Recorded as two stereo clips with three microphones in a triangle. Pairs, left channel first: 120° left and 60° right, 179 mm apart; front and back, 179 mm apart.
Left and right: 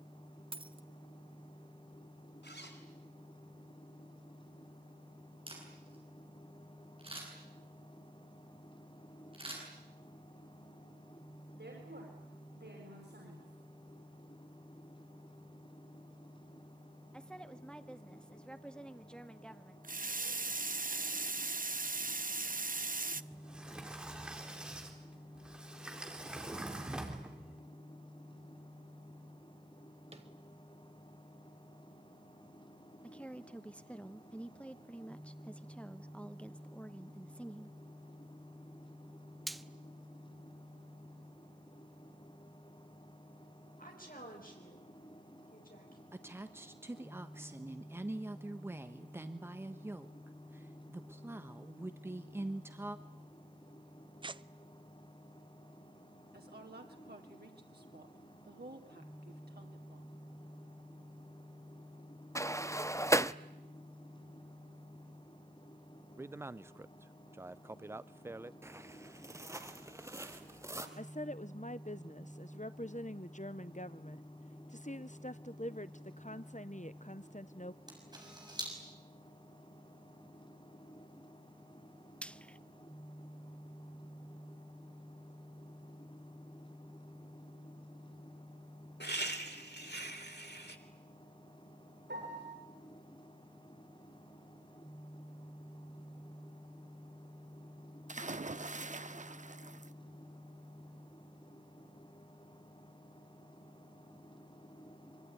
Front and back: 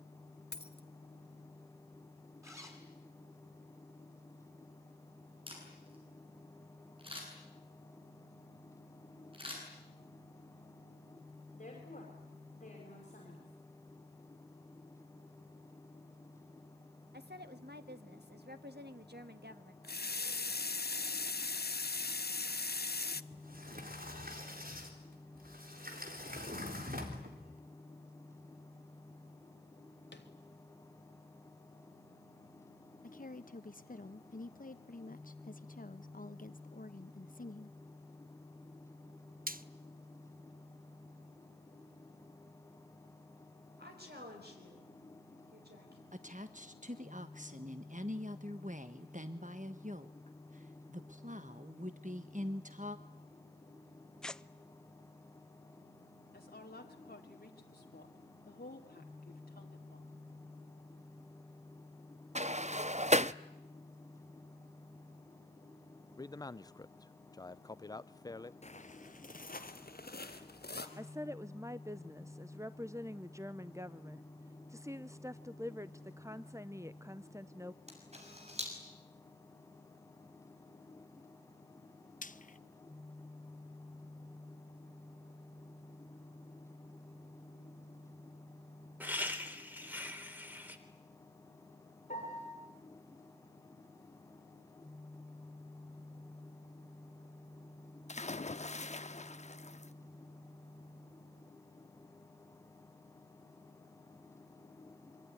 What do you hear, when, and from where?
0.5 s a dropped coin: 5° right, 1.5 m
2.4 s a zipper: 105° left, 6 m
5.5 s a camera shutter: 120° right, 8.5 m
11.5 s a woman speaking: 45° right, 7 m
17.1 s a woman speaking: 155° right, 1.5 m
19.8 s a running tap: 25° right, 0.8 m
23.3 s a sliding door: 145° right, 4 m
30.1 s tapping: 5° right, 2.0 m
33.0 s a woman speaking: 35° left, 1.0 m
39.5 s frying: 150° right, 0.8 m
43.8 s a woman speaking: 155° left, 4.5 m
46.1 s a woman speaking: 135° right, 1.2 m
54.2 s tearing paper: 85° right, 0.5 m
56.3 s a woman speaking: 35° right, 2.5 m
62.4 s a sliding door: straight behind, 0.6 m
66.2 s a man speaking: 10° right, 0.5 m
68.6 s footsteps: 5° left, 1.4 m; by 70.9 s 10° left, 2.5 m
71.0 s a woman speaking: 115° left, 0.6 m
77.9 s a camera shutter: 125° right, 6.5 m
82.2 s frying: 35° left, 0.6 m
89.0 s laughter: 100° left, 3 m
92.1 s a piano: 50° right, 8.5 m
98.1 s a splash: 35° right, 0.8 m